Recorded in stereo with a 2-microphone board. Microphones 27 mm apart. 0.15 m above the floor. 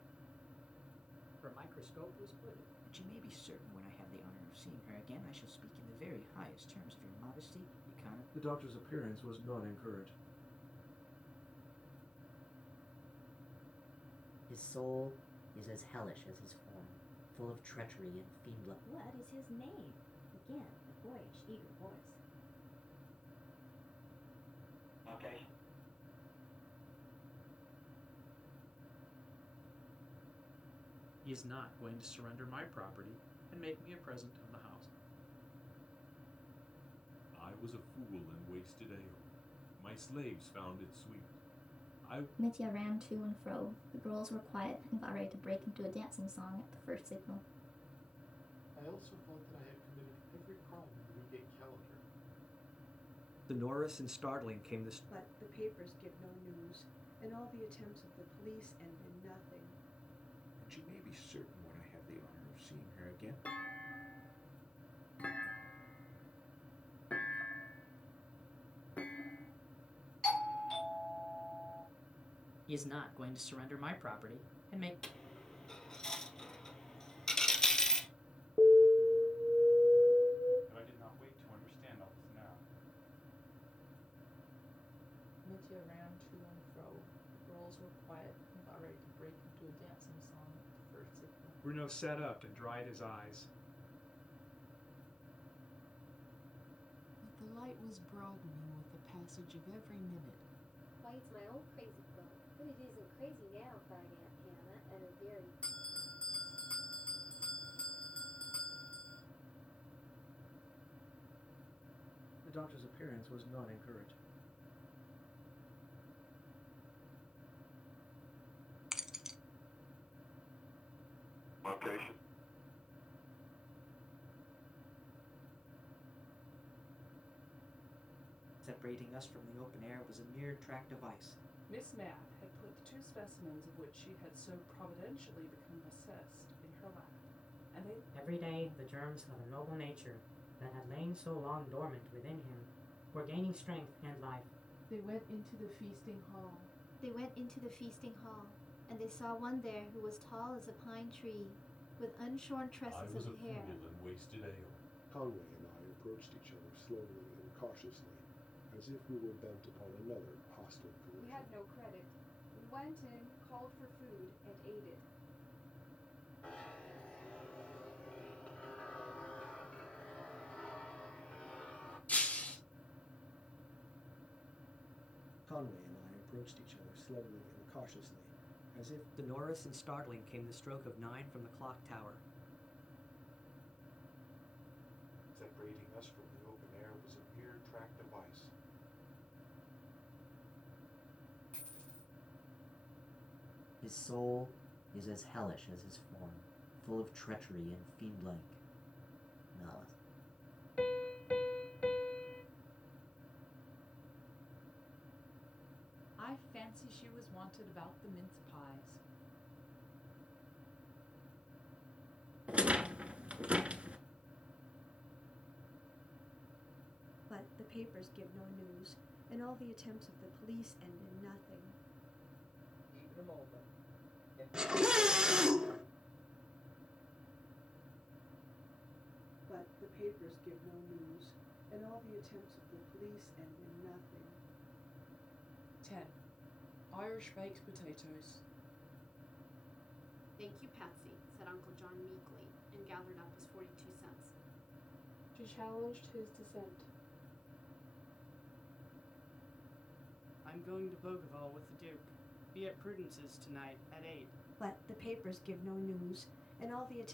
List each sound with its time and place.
1.4 s a man speaking: 35° right (ahead or behind), 1.8 m; by 2.7 s 25° right (ahead or behind), 1.9 m
2.8 s a man speaking: 15° right (ahead or behind), 1.4 m
8.3 s a man speaking: 35° left (ahead or behind), 2 m
14.5 s a man speaking: 50° left (ahead or behind), 2.5 m
18.9 s a woman speaking: 35° left (ahead or behind), 2 m
25.1 s a man speaking: 20° right (ahead or behind), 4 m
31.2 s a man speaking: 30° right (ahead or behind), 1.4 m
37.3 s a man speaking: 20° left (ahead or behind), 1.5 m
42.4 s a woman speaking: 20° right (ahead or behind), 1.4 m
48.7 s a man speaking: 65° left (ahead or behind), 5 m
53.5 s a man speaking: 20° right (ahead or behind), 1.3 m
55.1 s a woman speaking: 40° left (ahead or behind), 2.5 m
60.6 s a man speaking: 10° right (ahead or behind), 2.5 m
63.5 s a clunk: 65° left (ahead or behind), 0.8 m
70.2 s a doorbell: 35° left (ahead or behind), 4 m
72.7 s a man speaking: 15° right (ahead or behind), 1.4 m
75.0 s a dropped coin: 25° left (ahead or behind), 1.2 m
78.6 s an alarm: 15° left (ahead or behind), 1.2 m
80.7 s a man speaking: 15° right (ahead or behind), 4 m
85.4 s a woman speaking: 45° left (ahead or behind), 3 m
91.6 s a man speaking: 35° left (ahead or behind), 2 m
97.2 s a woman speaking: 5° right (ahead or behind), 1.1 m
101.0 s a woman speaking: 45° left (ahead or behind), 5.5 m
105.6 s a bell: 50° left (ahead or behind), 1.9 m
112.5 s a man speaking: 50° left (ahead or behind), 2 m
118.9 s keys jangling: 20° right (ahead or behind), 0.7 m
121.6 s a man speaking: 10° left (ahead or behind), 1.0 m
128.6 s a man speaking: 15° right (ahead or behind), 2 m
131.7 s a woman speaking: 40° left (ahead or behind), 5 m
138.1 s a man speaking: 30° right (ahead or behind), 2 m
144.9 s a woman speaking: 10° right (ahead or behind), 2 m
147.0 s a woman speaking: 30° left (ahead or behind), 1.4 m
152.9 s a man speaking: 45° left (ahead or behind), 6 m
155.1 s a man speaking: 65° left (ahead or behind), 3 m
161.2 s a woman speaking: 45° left (ahead or behind), 5 m
166.4 s a zipper: 50° left (ahead or behind), 5.5 m
172.1 s breaking glass: 75° left (ahead or behind), 1.8 m
175.5 s a man speaking: 5° left (ahead or behind), 2.5 m
179.2 s a man speaking: centre (ahead or behind), 1.1 m
185.3 s a man speaking: 45° left (ahead or behind), 5.5 m
191.5 s a dropped coin: 60° left (ahead or behind), 4 m
193.8 s a man speaking: 25° left (ahead or behind), 2 m
200.8 s a piano: 50° left (ahead or behind), 0.7 m
206.2 s a woman speaking: 35° left (ahead or behind), 1.9 m
212.5 s a rattle: 55° right (ahead or behind), 1.0 m
217.3 s a woman speaking: 20° right (ahead or behind), 1.4 m
222.9 s a man speaking: 55° left (ahead or behind), 5 m
224.5 s a scream: 30° right (ahead or behind), 1.7 m
229.5 s a woman speaking: 15° right (ahead or behind), 2.5 m
235.8 s a woman speaking: 35° left (ahead or behind), 3 m
240.4 s a woman speaking: 30° right (ahead or behind), 1.9 m
245.3 s a woman speaking: 60° left (ahead or behind), 5 m
250.4 s a man speaking: 10° right (ahead or behind), 1.3 m
254.6 s a woman speaking: 15° left (ahead or behind), 1.8 m